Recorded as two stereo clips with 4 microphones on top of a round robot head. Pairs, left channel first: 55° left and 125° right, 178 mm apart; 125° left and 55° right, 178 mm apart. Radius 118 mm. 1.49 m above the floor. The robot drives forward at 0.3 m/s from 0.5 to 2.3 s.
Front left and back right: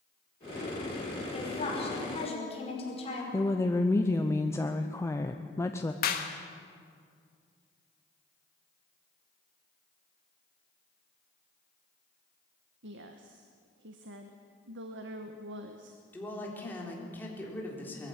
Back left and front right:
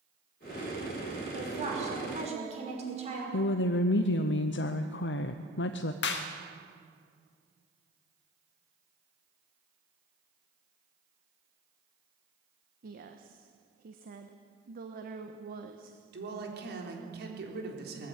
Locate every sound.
1.3 s a woman speaking: straight ahead, 5.5 m
3.3 s a woman speaking: 130° left, 0.7 m
6.0 s a clap: 95° left, 1.3 m
12.8 s a woman speaking: 100° right, 1.2 m
16.1 s a man speaking: 25° right, 3.5 m